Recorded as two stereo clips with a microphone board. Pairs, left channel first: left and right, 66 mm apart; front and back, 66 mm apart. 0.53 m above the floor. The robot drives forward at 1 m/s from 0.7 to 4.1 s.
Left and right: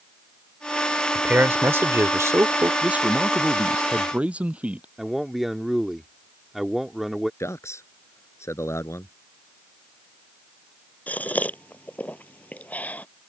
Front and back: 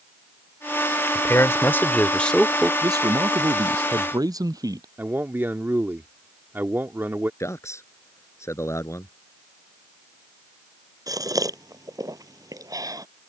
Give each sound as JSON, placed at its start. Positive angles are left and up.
{"t": 1.1, "sound": "a man speaking", "azimuth_deg": -35}
{"t": 2.8, "sound": "a man speaking", "azimuth_deg": -160}
{"t": 5.0, "sound": "a man speaking", "azimuth_deg": -175}
{"t": 7.4, "sound": "a man speaking", "azimuth_deg": 45}
{"t": 11.1, "sound": "a gasp", "azimuth_deg": 155}